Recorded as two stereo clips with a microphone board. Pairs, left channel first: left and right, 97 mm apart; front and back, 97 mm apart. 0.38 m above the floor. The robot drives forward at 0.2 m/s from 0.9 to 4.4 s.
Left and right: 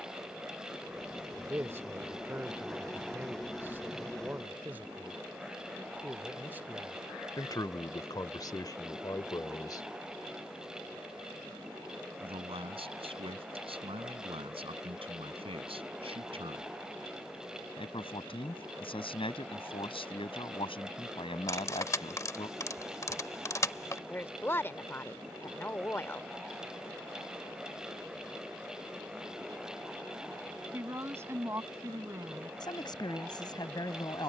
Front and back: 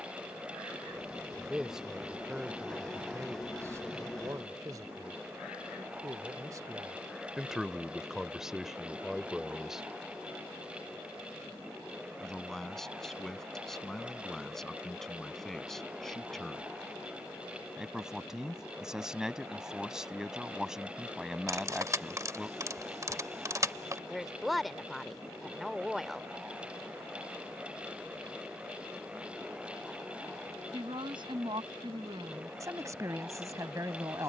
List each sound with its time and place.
1.4 s a man speaking: 90° right; by 7.0 s 150° right
7.4 s a man speaking: 95° left
12.2 s a man speaking: 85° right
17.8 s a man speaking: 95° left
21.5 s cutlery clinking: 135° left
24.1 s a woman speaking: 90° left
30.7 s a woman speaking: 150° right
32.6 s a man speaking: 125° left